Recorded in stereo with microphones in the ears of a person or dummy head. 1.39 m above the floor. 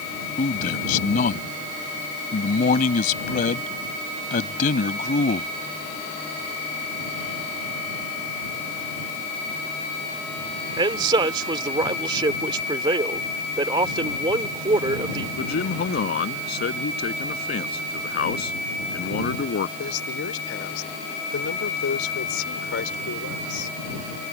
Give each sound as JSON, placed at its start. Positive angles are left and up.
{"t": 0.4, "sound": "a man speaking", "side_deg": 55}
{"t": 10.8, "sound": "a man speaking", "side_deg": -25}
{"t": 15.4, "sound": "a man speaking", "side_deg": 55}
{"t": 19.8, "sound": "a man speaking", "side_deg": 75}